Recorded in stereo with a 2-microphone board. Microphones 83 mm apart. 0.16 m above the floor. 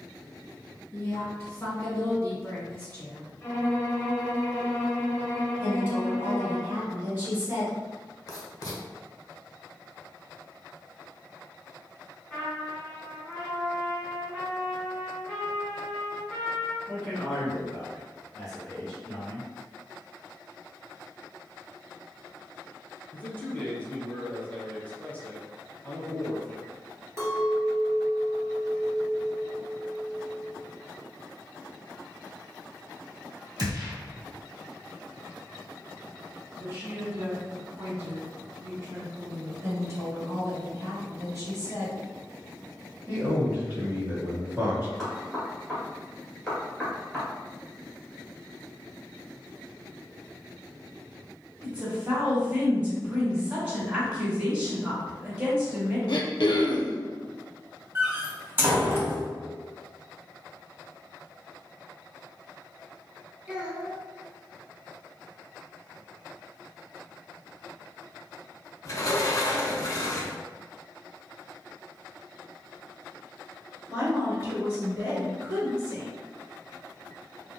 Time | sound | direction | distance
0.9 | a woman speaking | 20° left (ahead or behind) | 1.3 m
3.4 | a violin | 25° left (ahead or behind) | 1.7 m
5.6 | a woman speaking | 25° right (ahead or behind) | 2.0 m
8.3 | writing | 45° left (ahead or behind) | 0.8 m
12.3 | a trumpet | 5° left (ahead or behind) | 1.4 m
16.9 | a man speaking | centre (ahead or behind) | 1.5 m
23.1 | a man speaking | 20° left (ahead or behind) | 1.1 m
27.2 | a clink | 35° right (ahead or behind) | 1.6 m
33.6 | a gunshot | 55° right (ahead or behind) | 1.3 m
36.6 | a woman speaking | 30° right (ahead or behind) | 1.8 m
39.6 | a woman speaking | 35° right (ahead or behind) | 1.7 m
43.1 | a man speaking | 25° right (ahead or behind) | 2.0 m
45.0 | knocking | centre (ahead or behind) | 1.9 m
51.6 | a woman speaking | 20° right (ahead or behind) | 1.9 m
56.1 | throat clearing | 75° left (ahead or behind) | 0.6 m
58.0 | a door slam | 30° right (ahead or behind) | 1.2 m
63.5 | a child speaking | 10° right (ahead or behind) | 0.7 m
68.8 | a sliding door | 40° left (ahead or behind) | 0.5 m
73.9 | a woman speaking | 25° right (ahead or behind) | 1.9 m